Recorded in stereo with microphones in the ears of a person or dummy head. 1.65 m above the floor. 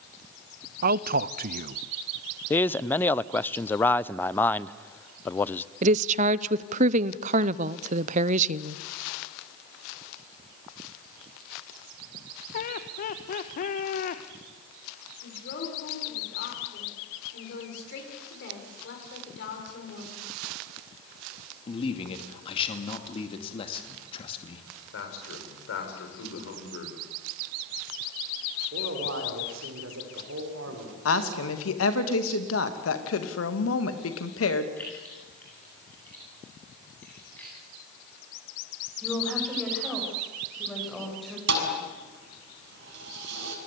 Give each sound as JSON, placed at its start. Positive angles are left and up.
{"t": 0.8, "sound": "a man speaking", "side_deg": -45, "distance_m": 0.6}
{"t": 2.5, "sound": "a man speaking", "side_deg": 20, "distance_m": 0.6}
{"t": 5.8, "sound": "a woman speaking", "side_deg": -45, "distance_m": 0.6}
{"t": 12.5, "sound": "laughter", "side_deg": 55, "distance_m": 1.1}
{"t": 15.2, "sound": "a woman speaking", "side_deg": 65, "distance_m": 7.0}
{"t": 21.7, "sound": "a man speaking", "side_deg": 35, "distance_m": 2.0}
{"t": 24.9, "sound": "a man speaking", "side_deg": 85, "distance_m": 6.5}
{"t": 28.7, "sound": "a man speaking", "side_deg": -80, "distance_m": 5.5}
{"t": 31.1, "sound": "a woman speaking", "side_deg": 85, "distance_m": 2.5}
{"t": 34.8, "sound": "keys jangling", "side_deg": 15, "distance_m": 10.0}
{"t": 39.0, "sound": "a woman speaking", "side_deg": -5, "distance_m": 9.0}
{"t": 41.5, "sound": "a thud", "side_deg": -75, "distance_m": 7.0}